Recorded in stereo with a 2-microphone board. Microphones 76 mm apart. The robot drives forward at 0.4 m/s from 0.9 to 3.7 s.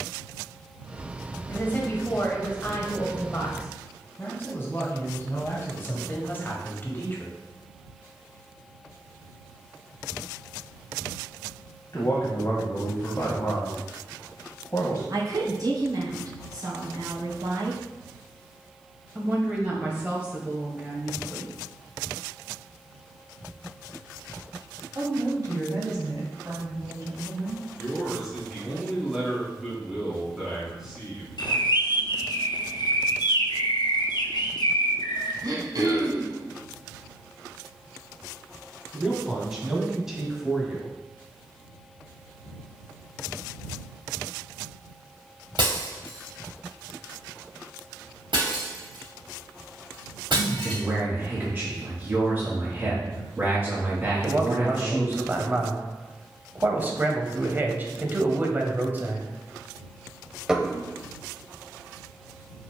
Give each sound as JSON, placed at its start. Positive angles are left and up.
{"t": 1.5, "sound": "a woman speaking", "side_deg": 20, "distance_m": 1.2}
{"t": 4.2, "sound": "a man speaking", "side_deg": 25, "distance_m": 1.8}
{"t": 5.8, "sound": "a woman speaking", "side_deg": 25, "distance_m": 1.5}
{"t": 11.9, "sound": "a man speaking", "side_deg": 35, "distance_m": 1.2}
{"t": 15.1, "sound": "a woman speaking", "side_deg": -55, "distance_m": 2.5}
{"t": 19.1, "sound": "a woman speaking", "side_deg": -20, "distance_m": 1.2}
{"t": 24.9, "sound": "a woman speaking", "side_deg": -50, "distance_m": 1.7}
{"t": 27.8, "sound": "a man speaking", "side_deg": -5, "distance_m": 3.0}
{"t": 31.4, "sound": "a bird", "side_deg": 80, "distance_m": 1.1}
{"t": 35.4, "sound": "throat clearing", "side_deg": -60, "distance_m": 1.4}
{"t": 38.9, "sound": "a man speaking", "side_deg": -5, "distance_m": 1.8}
{"t": 45.6, "sound": "breaking glass", "side_deg": -85, "distance_m": 3.0}
{"t": 50.3, "sound": "a man speaking", "side_deg": -15, "distance_m": 2.5}
{"t": 54.1, "sound": "a man speaking", "side_deg": -25, "distance_m": 1.1}
{"t": 60.5, "sound": "dishes clattering", "side_deg": -10, "distance_m": 0.7}